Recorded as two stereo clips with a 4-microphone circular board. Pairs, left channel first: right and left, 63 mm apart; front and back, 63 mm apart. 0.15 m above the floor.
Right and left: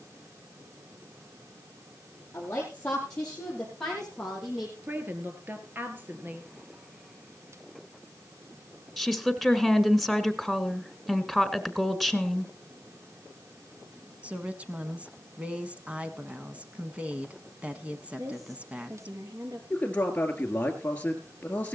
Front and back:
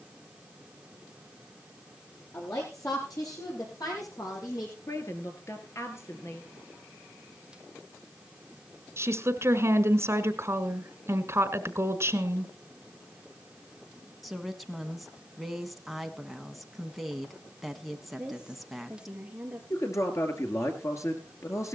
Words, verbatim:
A light, soft tissue of the finest quality makes... Raven looked up absently. She slipped her hand inside her collar and caught at the gold chain. Sir Richmond's raised eyebrows conveyed that he accepted this, this fact. You can drop out if you like, Fawcett, but I'll see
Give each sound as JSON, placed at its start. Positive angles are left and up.
{"t": 2.3, "sound": "a woman speaking", "azimuth_deg": -25, "distance_m": 4.0}
{"t": 4.9, "sound": "a woman speaking", "azimuth_deg": 35, "distance_m": 3.0}
{"t": 9.0, "sound": "a woman speaking", "azimuth_deg": 180, "distance_m": 1.4}
{"t": 14.2, "sound": "a woman speaking", "azimuth_deg": 95, "distance_m": 1.1}
{"t": 18.2, "sound": "a woman speaking", "azimuth_deg": 105, "distance_m": 4.0}
{"t": 19.7, "sound": "a man speaking", "azimuth_deg": -30, "distance_m": 2.5}